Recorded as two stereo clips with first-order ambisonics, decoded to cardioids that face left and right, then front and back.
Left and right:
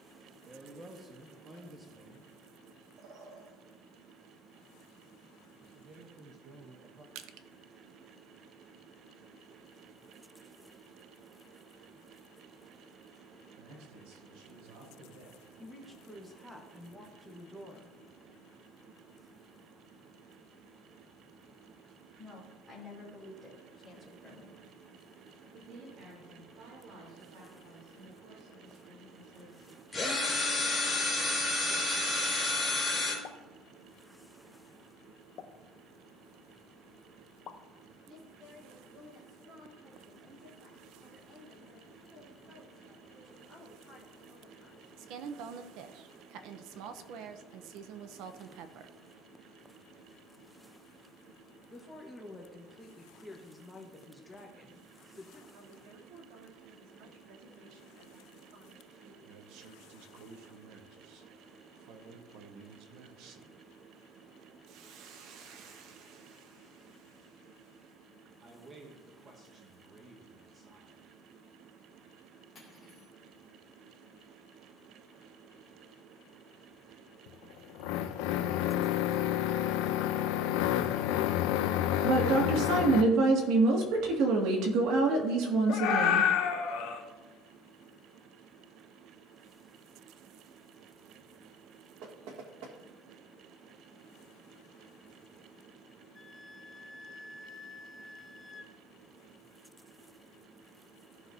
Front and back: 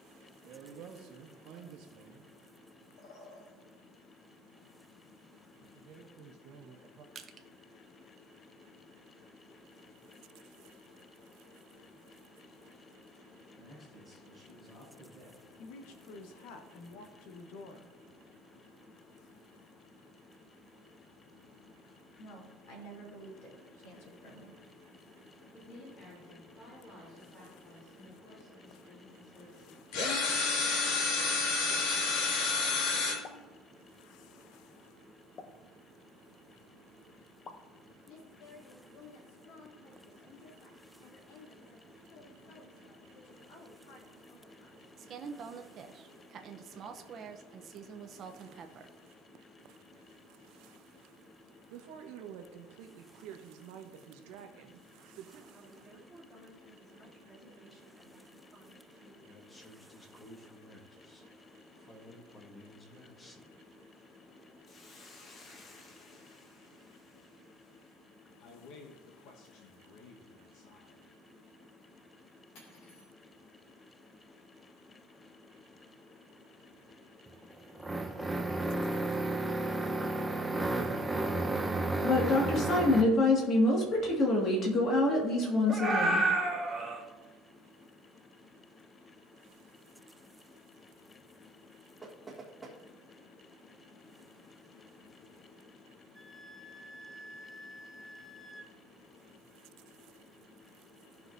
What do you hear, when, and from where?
0.4 s a man speaking: 165° right, 1.2 m
3.0 s a bird: 40° right, 4 m
5.6 s a man speaking: 135° right, 1.0 m
7.2 s crushing: 110° right, 0.6 m
13.6 s a man speaking: 75° right, 4.5 m
15.6 s a woman speaking: straight ahead, 1.3 m
22.2 s a woman speaking: 10° right, 3.5 m
25.5 s a woman speaking: 65° right, 3.5 m
29.9 s a drill: 5° left, 1.9 m
33.2 s a pop: 55° left, 0.7 m
38.1 s a woman speaking: 15° right, 2.5 m
45.0 s a woman speaking: 120° right, 0.7 m
51.7 s a woman speaking: 175° left, 1.2 m
55.5 s a woman speaking: 90° right, 2 m
59.2 s a man speaking: 70° right, 1.1 m
64.7 s a hiss: 60° right, 0.9 m
68.4 s a man speaking: 25° right, 0.9 m
72.5 s cutlery clinking: 25° left, 2 m
77.3 s a drill: 95° left, 0.5 m
82.0 s a woman speaking: 55° right, 1.9 m
85.7 s a scream: 95° left, 1.7 m
92.0 s knocking: 100° right, 1.5 m
96.2 s a flute: 70° left, 0.6 m